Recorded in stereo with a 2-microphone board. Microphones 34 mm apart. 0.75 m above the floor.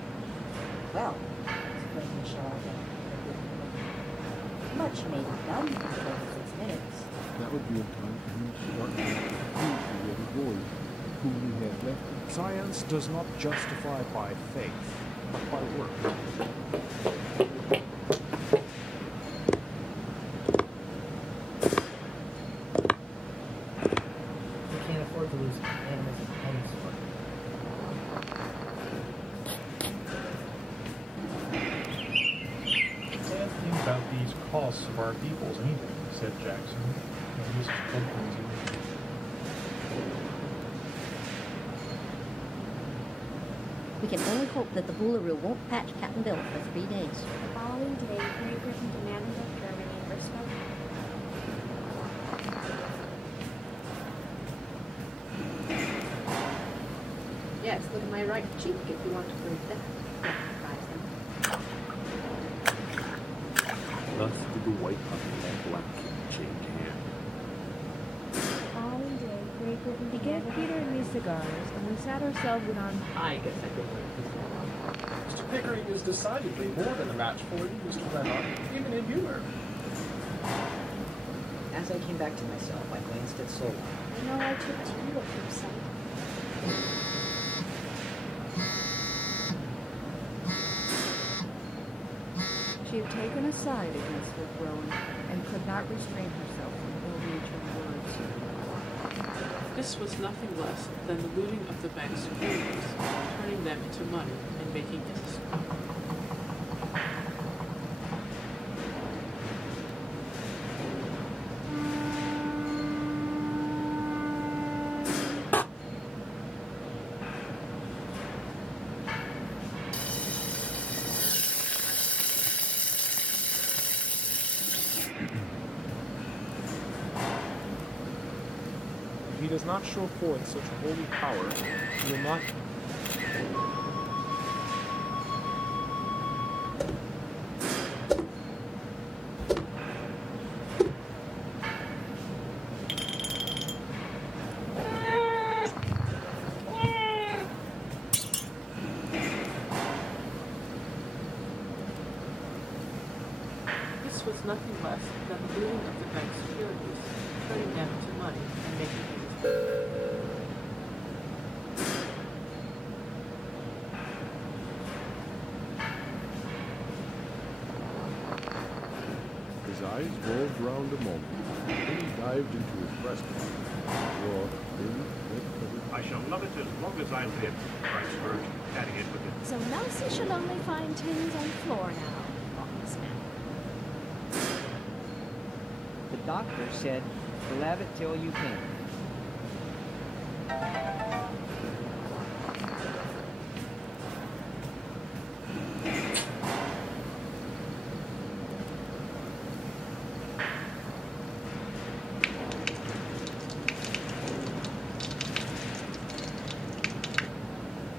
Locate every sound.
0.9 s a woman speaking: 15° right (ahead or behind), 2.5 m
7.4 s a man speaking: 45° left (ahead or behind), 0.7 m
12.3 s a man speaking: 25° right (ahead or behind), 0.6 m
16.0 s running footsteps: 60° right (ahead or behind), 3.5 m; by 18.7 s 55° right (ahead or behind), 5 m
19.5 s tapping: 40° left (ahead or behind), 0.6 m
24.7 s a man speaking: 80° right, 3.5 m
29.4 s writing: 45° left (ahead or behind), 0.6 m
31.7 s a bird: 10° left (ahead or behind), 1.6 m
33.3 s a man speaking: 45° right (ahead or behind), 3.5 m
38.7 s snoring: centre (ahead or behind), 3 m
44.0 s a woman speaking: 35° left (ahead or behind), 0.8 m
47.4 s a woman speaking: 55° left (ahead or behind), 1.8 m
57.6 s a woman speaking: 40° right (ahead or behind), 2 m
61.4 s a splash: 5° right (ahead or behind), 1.0 m
64.2 s a man speaking: 60° left (ahead or behind), 1.3 m
68.6 s a woman speaking: 60° left (ahead or behind), 1.7 m
70.1 s a woman speaking: 25° left (ahead or behind), 0.6 m
73.2 s a woman speaking: 40° right (ahead or behind), 2 m
75.2 s a man speaking: 65° right (ahead or behind), 3.5 m
81.7 s a man speaking: 35° right (ahead or behind), 3 m
84.1 s a woman speaking: 25° right (ahead or behind), 2.5 m
86.6 s a phone buzzing: 65° left (ahead or behind), 1.9 m
92.8 s a woman speaking: 45° left (ahead or behind), 0.9 m
99.8 s a woman speaking: 5° left (ahead or behind), 2.5 m
105.5 s knocking: 40° right (ahead or behind), 5.5 m
111.6 s a flute: 70° right (ahead or behind), 2.5 m
115.5 s a door slam: 65° left (ahead or behind), 1.0 m
119.9 s frying: 45° left (ahead or behind), 2 m
125.2 s throat clearing: 25° right (ahead or behind), 1.8 m
129.3 s a man speaking: 35° right (ahead or behind), 0.8 m
131.5 s a camera shutter: 50° left (ahead or behind), 0.7 m
133.5 s a flute: 45° left (ahead or behind), 2 m
136.8 s a whoosh: centre (ahead or behind), 3 m
142.9 s a clink: 10° right (ahead or behind), 2.5 m
144.6 s a cat meowing: 5° right (ahead or behind), 1.6 m
148.1 s a clunk: 10° left (ahead or behind), 0.8 m
154.0 s a woman speaking: 65° right (ahead or behind), 5.5 m
159.4 s an alarm: 70° right (ahead or behind), 5 m
169.7 s a man speaking: 5° left (ahead or behind), 0.5 m
175.9 s a man speaking: 65° right (ahead or behind), 5.5 m
179.4 s a woman speaking: 10° left (ahead or behind), 0.9 m
186.1 s a man speaking: 35° left (ahead or behind), 0.6 m
190.5 s a ringtone: 30° right (ahead or behind), 4 m
196.1 s tearing paper: 70° right (ahead or behind), 5 m
202.2 s frying: 20° left (ahead or behind), 0.8 m